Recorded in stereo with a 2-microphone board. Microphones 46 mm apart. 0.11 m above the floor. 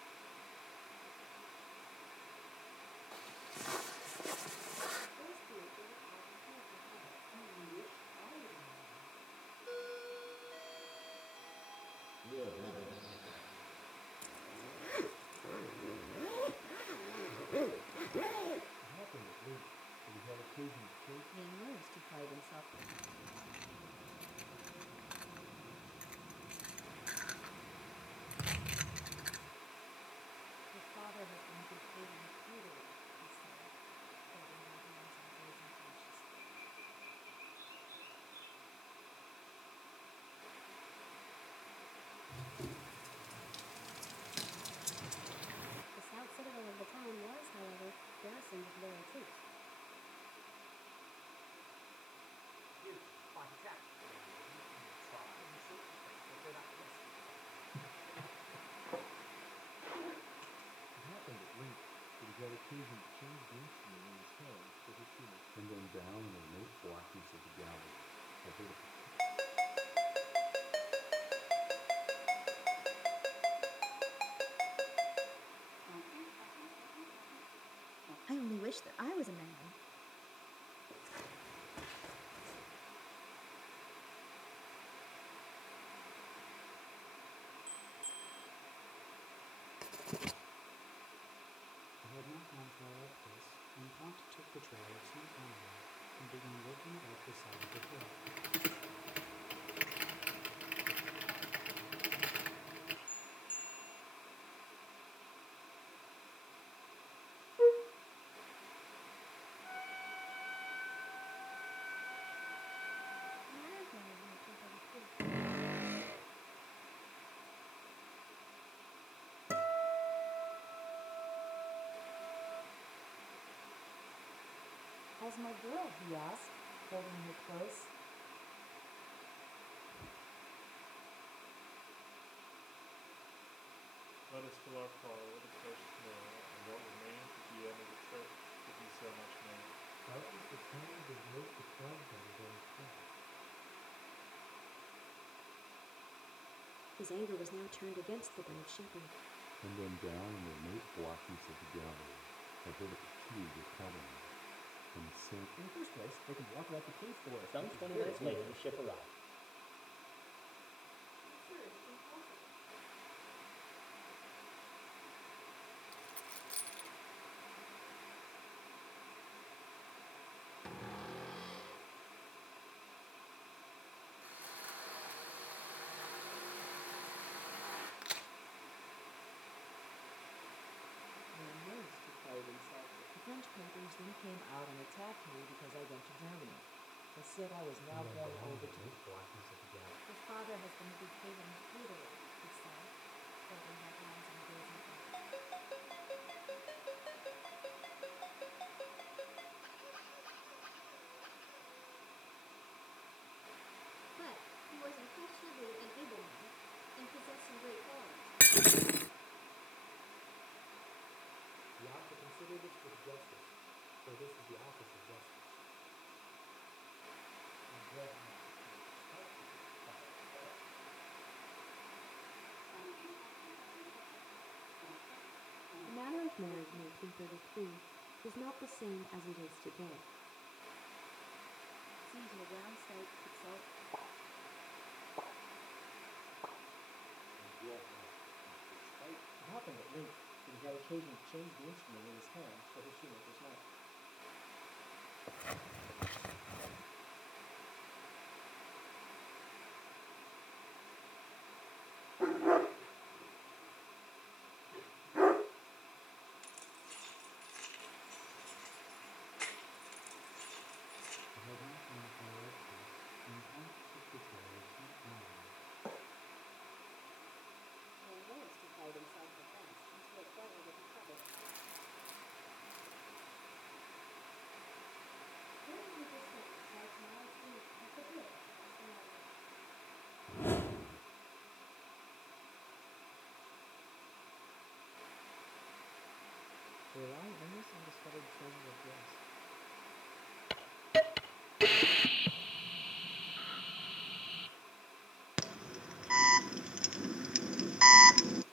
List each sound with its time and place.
3.1 s footsteps: 5° left (ahead or behind), 1.4 m; by 5.1 s 10° right (ahead or behind), 2.5 m
5.2 s a woman speaking: 65° right (ahead or behind), 6 m
7.3 s a woman speaking: centre (ahead or behind), 7 m
9.7 s a doorbell: 15° right (ahead or behind), 2 m
14.2 s a zipper: 30° left (ahead or behind), 1.0 m
18.8 s a man speaking: 60° right (ahead or behind), 4 m
21.3 s a woman speaking: 10° right (ahead or behind), 1.4 m
22.7 s cutlery clinking: 20° right (ahead or behind), 1.2 m
28.4 s a thud: 70° right (ahead or behind), 1.5 m
30.7 s a woman speaking: 20° right (ahead or behind), 3.5 m
36.4 s a bird: 55° right (ahead or behind), 9.5 m
42.3 s running footsteps: 10° left (ahead or behind), 4 m; by 45.9 s 55° right (ahead or behind), 0.7 m
46.0 s a woman speaking: 45° right (ahead or behind), 2.5 m
52.8 s a man speaking: 80° right, 6.5 m
57.7 s a zipper: 35° right (ahead or behind), 5 m
61.0 s a man speaking: 30° right (ahead or behind), 1.4 m
65.5 s a man speaking: 65° right (ahead or behind), 4 m
69.2 s a ringtone: centre (ahead or behind), 0.9 m
75.9 s a squeak: 75° right (ahead or behind), 3 m
78.3 s a woman speaking: 10° left (ahead or behind), 1.2 m
80.9 s scissors: 5° right (ahead or behind), 7.5 m
87.7 s a bell: 20° right (ahead or behind), 0.6 m
89.8 s writing: 15° right (ahead or behind), 0.9 m
92.0 s a man speaking: 15° left (ahead or behind), 3 m
97.5 s typing on a keyboard: 30° right (ahead or behind), 2 m
103.1 s a bell: 25° right (ahead or behind), 0.7 m
107.6 s a flute: 40° left (ahead or behind), 0.5 m
109.6 s a trumpet: 15° left (ahead or behind), 9.5 m
113.5 s a woman speaking: 30° right (ahead or behind), 1.2 m
115.2 s a cupboard door: 45° right (ahead or behind), 0.7 m
119.5 s a guitar: 55° right (ahead or behind), 3 m
125.2 s a woman speaking: 50° right (ahead or behind), 3 m
129.9 s a whoosh: 60° left (ahead or behind), 0.8 m
134.3 s a man speaking: 5° right (ahead or behind), 3 m
140.1 s a man speaking: 60° right (ahead or behind), 6 m
147.0 s a woman speaking: 20° left (ahead or behind), 1.7 m
149.6 s a man speaking: 55° right (ahead or behind), 1.9 m
155.6 s a man speaking: 60° right (ahead or behind), 3 m
157.5 s a man speaking: 5° right (ahead or behind), 2.5 m
161.2 s a woman speaking: 40° right (ahead or behind), 9 m
165.9 s a dropped coin: 25° left (ahead or behind), 1.6 m
170.7 s a cupboard door: 10° left (ahead or behind), 1.4 m
174.2 s sawing: 35° right (ahead or behind), 4.5 m
178.0 s a crack: 20° right (ahead or behind), 1.5 m
181.3 s a woman speaking: 10° right (ahead or behind), 4.5 m
183.2 s a woman speaking: 10° right (ahead or behind), 3 m
187.9 s a man speaking: 10° left (ahead or behind), 5 m
190.1 s a woman speaking: 15° right (ahead or behind), 3.5 m
195.1 s a ringtone: 20° left (ahead or behind), 1.4 m
199.6 s a squeak: 25° right (ahead or behind), 4.5 m
204.2 s a woman speaking: 25° left (ahead or behind), 4.5 m
208.4 s breaking glass: 45° left (ahead or behind), 0.6 m
211.8 s a man speaking: 15° left (ahead or behind), 4 m
217.7 s a man speaking: 60° right (ahead or behind), 6 m
222.7 s a squeak: 5° left (ahead or behind), 8.5 m
225.8 s a woman speaking: 5° left (ahead or behind), 1.6 m
232.1 s a woman speaking: 15° left (ahead or behind), 1.2 m
233.9 s a pop: 70° right (ahead or behind), 4.5 m
237.4 s a man speaking: 20° right (ahead or behind), 3 m
239.4 s a man speaking: 5° right (ahead or behind), 4.5 m
245.3 s scissors: 25° left (ahead or behind), 1.3 m
252.2 s a dog barking: 20° right (ahead or behind), 2.5 m
256.4 s keys jangling: 10° left (ahead or behind), 4 m
261.4 s a man speaking: 5° left (ahead or behind), 4 m
265.9 s a bird: 25° right (ahead or behind), 9.5 m
268.0 s a woman speaking: 75° right (ahead or behind), 5 m
271.1 s a crack: 30° right (ahead or behind), 5 m
275.7 s a woman speaking: 60° right (ahead or behind), 7 m
280.3 s a whoosh: 50° left (ahead or behind), 1.0 m
286.9 s a man speaking: 25° right (ahead or behind), 1.9 m
290.5 s a hiss: 5° left (ahead or behind), 1.5 m
295.4 s an alarm: 20° right (ahead or behind), 0.8 m